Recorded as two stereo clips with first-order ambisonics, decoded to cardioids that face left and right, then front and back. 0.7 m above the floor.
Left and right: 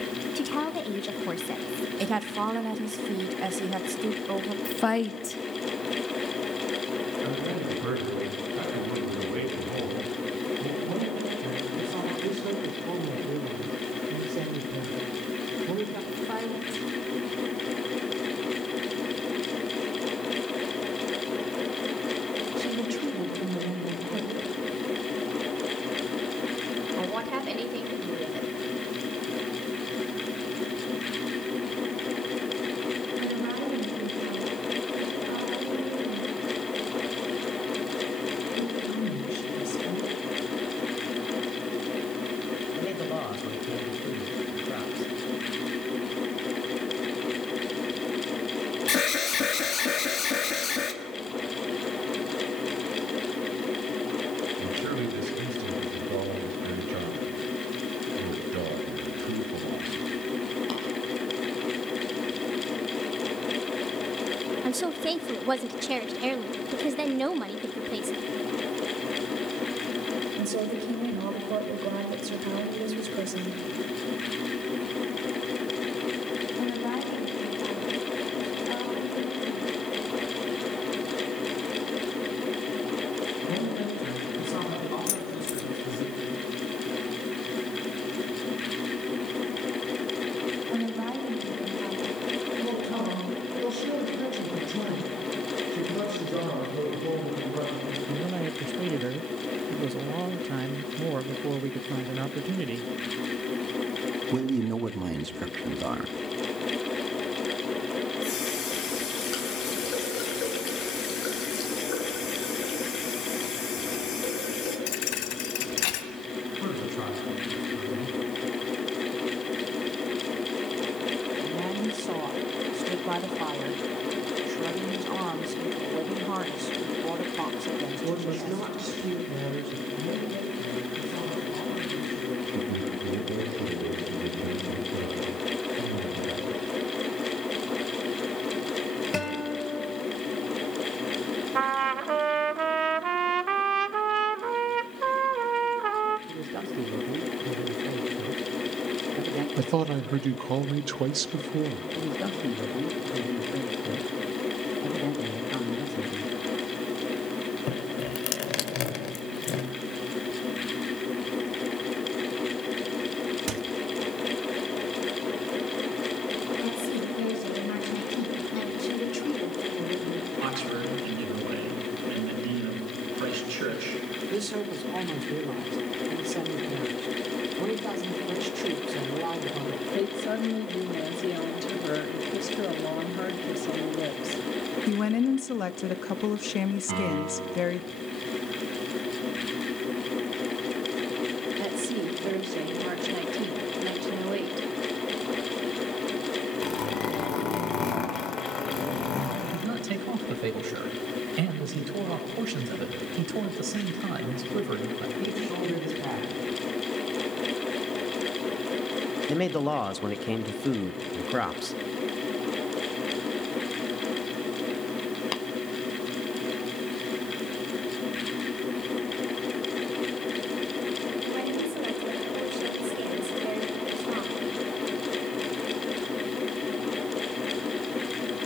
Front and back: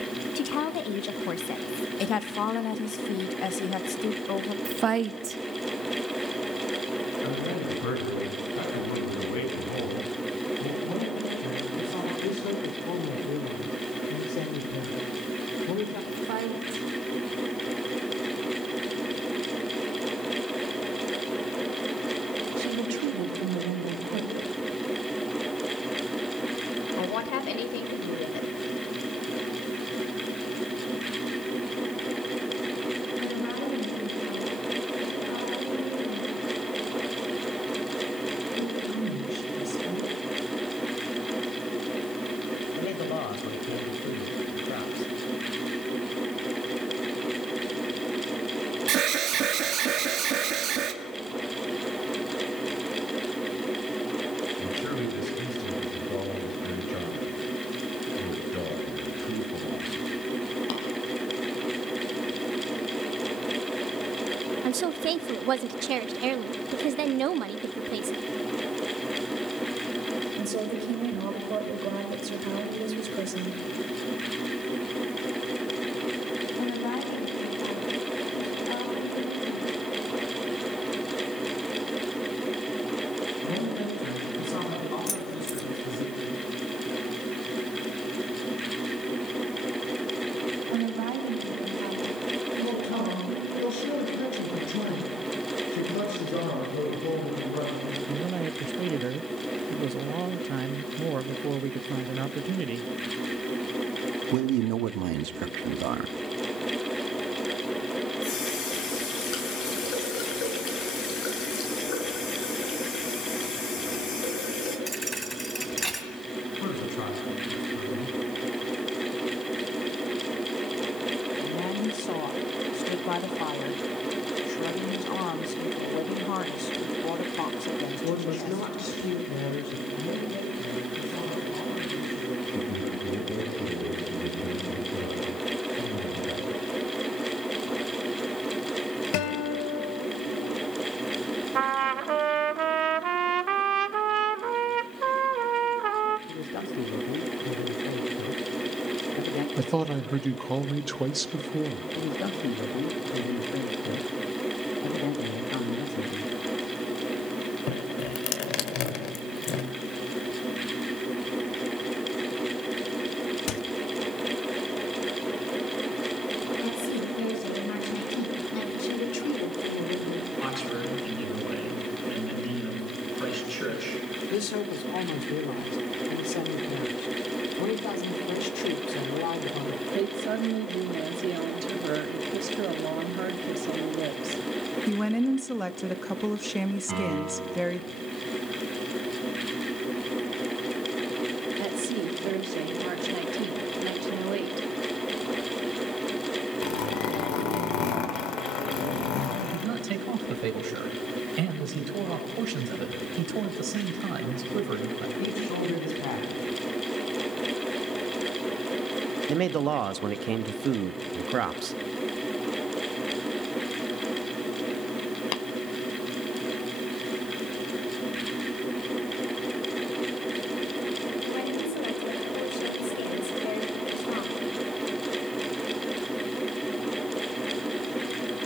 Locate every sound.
0.3 s a woman speaking: 25° left, 0.8 m
2.0 s a woman speaking: 25° right, 0.8 m
4.7 s a woman speaking: 150° left, 0.6 m
7.2 s a man speaking: 20° right, 6 m
10.8 s a man speaking: 50° right, 5.5 m
12.2 s a man speaking: 35° right, 2 m
16.1 s a woman speaking: 175° left, 2 m
22.6 s a woman speaking: 165° right, 5 m
27.0 s a woman speaking: 10° right, 2 m
33.2 s a woman speaking: 65° right, 9 m
38.6 s a woman speaking: 75° left, 6.5 m
42.8 s a man speaking: 25° left, 3 m
48.9 s an alarm: 140° left, 1.9 m
54.6 s a man speaking: 70° right, 3.5 m
60.7 s tapping: 15° left, 6.5 m
64.6 s a woman speaking: 170° right, 0.6 m
70.4 s a woman speaking: 130° right, 3.5 m
76.6 s a woman speaking: 35° left, 6.5 m
83.4 s a man speaking: 45° left, 6 m
85.1 s keys jangling: 80° left, 1.8 m
90.7 s a woman speaking: 170° left, 5 m
92.6 s a man speaking: straight ahead, 9 m
98.1 s a man speaking: 145° right, 0.5 m
104.3 s a man speaking: 165° right, 0.9 m
108.2 s a running tap: 35° left, 6 m
114.9 s a thud: 90° left, 2.5 m
116.6 s a man speaking: 30° left, 5 m
121.4 s a woman speaking: 15° right, 1.1 m
128.0 s a woman speaking: 30° right, 2.5 m
130.0 s a man speaking: 55° left, 7.5 m
132.4 s a man speaking: 60° right, 9 m
139.1 s a guitar: 10° left, 1.6 m
141.6 s a trumpet: 145° right, 0.5 m
146.3 s a man speaking: 35° right, 1.6 m
149.6 s a man speaking: 105° right, 0.7 m
151.9 s a man speaking: 30° left, 1.4 m
157.7 s dripping: 45° left, 1.6 m
163.5 s a squeak: 35° right, 0.6 m
166.6 s a woman speaking: 45° left, 7 m
168.8 s a woman speaking: 20° left, 2.5 m
170.4 s a man speaking: 85° right, 7.5 m
174.3 s a man speaking: 15° right, 1.6 m
179.9 s a woman speaking: 140° left, 1.1 m
184.9 s a woman speaking: 90° left, 0.6 m
186.9 s a piano: 95° right, 4.5 m
191.6 s a woman speaking: 145° right, 1.4 m
196.6 s a zipper: 35° left, 2.5 m
199.4 s a man speaking: 135° right, 4.5 m
205.2 s a man speaking: 10° right, 6 m
209.3 s a man speaking: 160° left, 0.7 m
215.3 s tapping: 30° left, 0.7 m
221.2 s a woman speaking: 35° right, 3.5 m